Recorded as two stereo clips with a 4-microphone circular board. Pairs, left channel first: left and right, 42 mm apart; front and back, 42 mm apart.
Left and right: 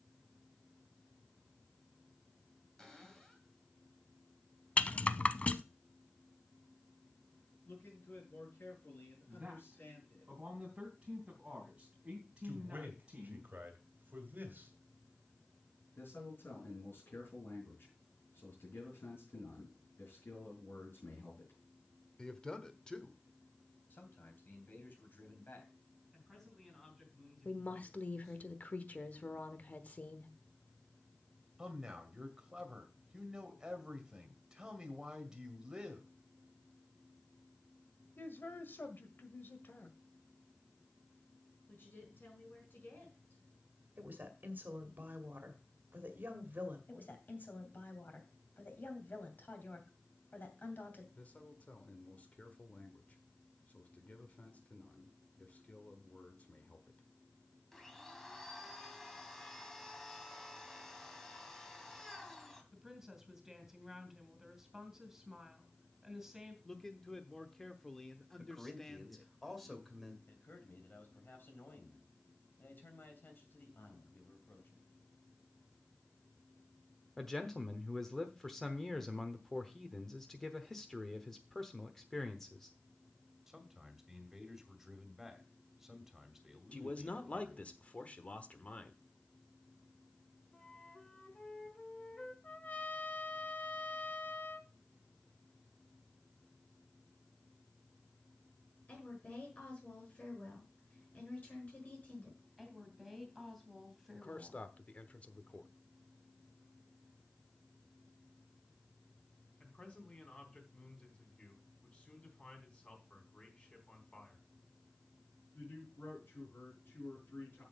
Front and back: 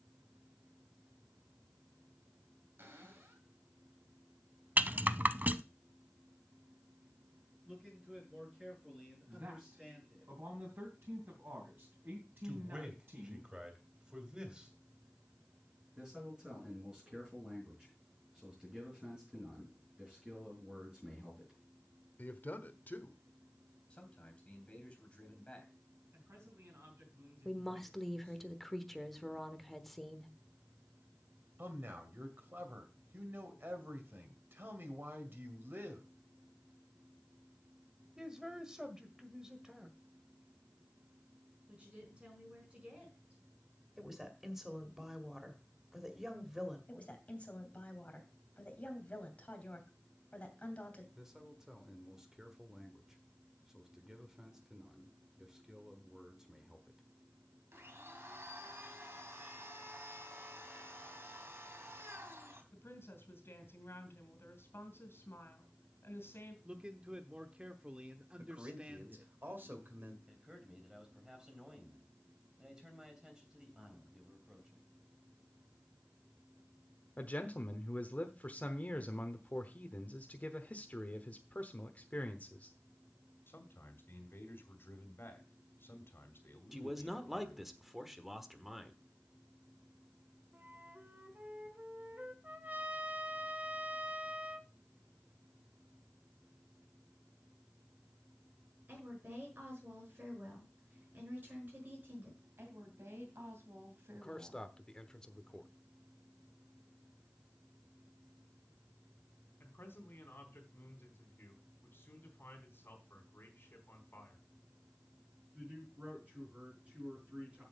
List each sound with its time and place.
2.8 s a cupboard door: 165° left, 2.5 m
4.8 s a rattle: 135° left, 0.5 m
7.7 s a man speaking: 105° left, 5 m
9.3 s a man speaking: 155° right, 3 m
12.4 s a man speaking: 115° right, 2.5 m
15.9 s a man speaking: 110° left, 5 m
22.2 s a man speaking: 25° left, 1.1 m
23.9 s a man speaking: 60° left, 3.5 m
26.1 s a man speaking: 170° left, 5 m
27.4 s a woman speaking: 85° left, 1.1 m
31.6 s a man speaking: 160° right, 2 m
38.2 s a man speaking: 105° left, 1.6 m
41.7 s a woman speaking: 115° left, 5.5 m
44.0 s a woman speaking: 100° right, 2 m
46.9 s a woman speaking: 55° left, 3 m
51.1 s a man speaking: 105° left, 1.8 m
57.7 s a blender: 170° left, 2.0 m
62.7 s a woman speaking: 10° right, 2.5 m
66.7 s a man speaking: 155° left, 0.7 m
68.4 s a man speaking: 175° left, 2 m
70.3 s a man speaking: 110° left, 3 m
77.2 s a man speaking: 15° left, 1.0 m
83.5 s a man speaking: 10° right, 2 m
86.7 s a man speaking: 100° left, 1.2 m
90.5 s a flute: 150° left, 1.7 m
92.4 s a trumpet: 130° left, 1.0 m
98.9 s a woman speaking: 135° left, 5.5 m
102.6 s a woman speaking: straight behind, 3 m
104.1 s a man speaking: 65° left, 0.9 m
109.6 s a man speaking: 30° left, 3.5 m
115.5 s a man speaking: 120° left, 5 m